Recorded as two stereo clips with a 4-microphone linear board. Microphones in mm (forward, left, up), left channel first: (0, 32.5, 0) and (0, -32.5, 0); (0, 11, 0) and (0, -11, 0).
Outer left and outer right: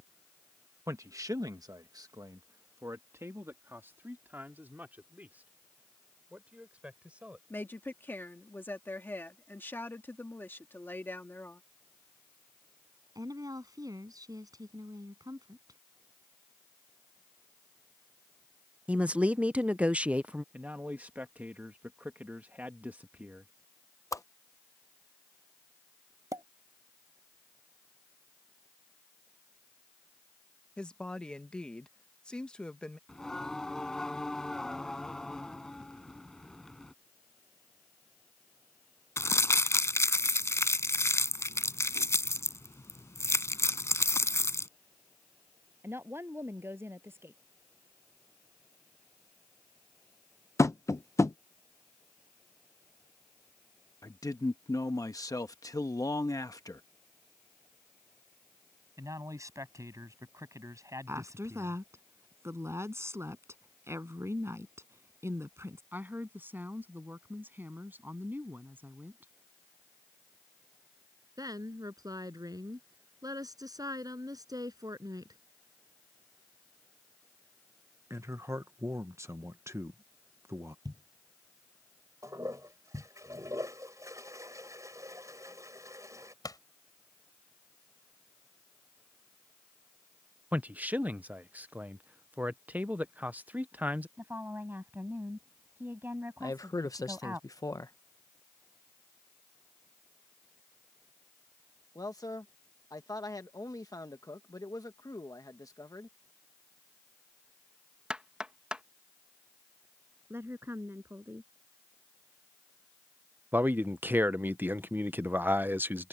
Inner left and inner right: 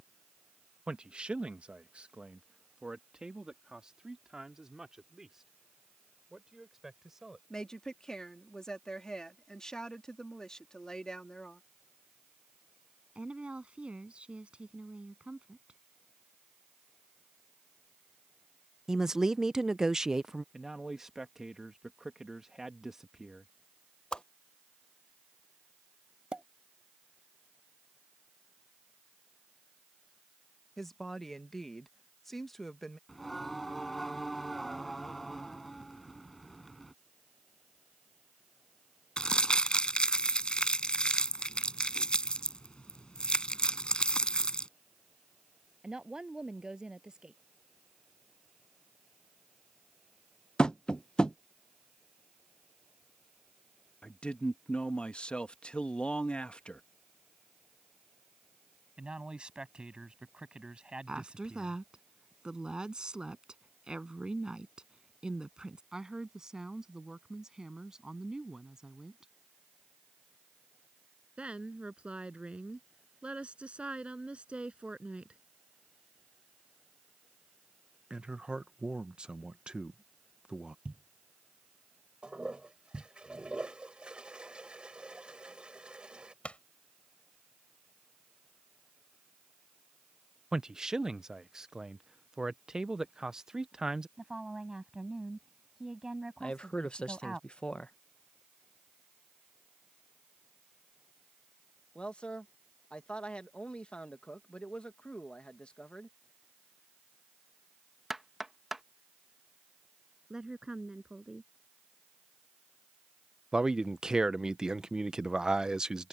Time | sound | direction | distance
0.9 | a man speaking | 55° right (ahead or behind) | ?
7.5 | a woman speaking | 30° left (ahead or behind) | ?
13.2 | a woman speaking | 65° right (ahead or behind) | ?
18.9 | a woman speaking | 20° right (ahead or behind) | ?
20.5 | a man speaking | 25° right (ahead or behind) | ?
24.1 | a whoosh | 50° left (ahead or behind) | ?
26.3 | a pop | 60° right (ahead or behind) | ?
30.8 | a woman speaking | 15° left (ahead or behind) | ?
33.1 | singing | 10° left (ahead or behind) | ?
39.2 | crumpling | 50° left (ahead or behind) | ?
45.8 | a woman speaking | 35° right (ahead or behind) | ?
50.6 | tapping | 50° left (ahead or behind) | ?
54.0 | a man speaking | 60° left (ahead or behind) | ?
59.0 | a man speaking | 55° right (ahead or behind) | ?
61.1 | a woman speaking | 45° right (ahead or behind) | ?
65.9 | a woman speaking | 30° right (ahead or behind) | ?
71.4 | a woman speaking | 70° right (ahead or behind) | ?
78.1 | a man speaking | 50° right (ahead or behind) | ?
80.8 | a thud | 85° right | ?
82.2 | a toilet flushing | 55° right (ahead or behind) | ?
86.4 | a pop | 75° left (ahead or behind) | ?
90.5 | a man speaking | 25° right (ahead or behind) | ?
94.2 | a woman speaking | 30° right (ahead or behind) | ?
96.4 | a man speaking | 60° left (ahead or behind) | ?
102.0 | a man speaking | 65° left (ahead or behind) | ?
108.1 | knocking | 15° right (ahead or behind) | ?
110.3 | a woman speaking | 35° right (ahead or behind) | ?
113.5 | a man speaking | 35° right (ahead or behind) | ?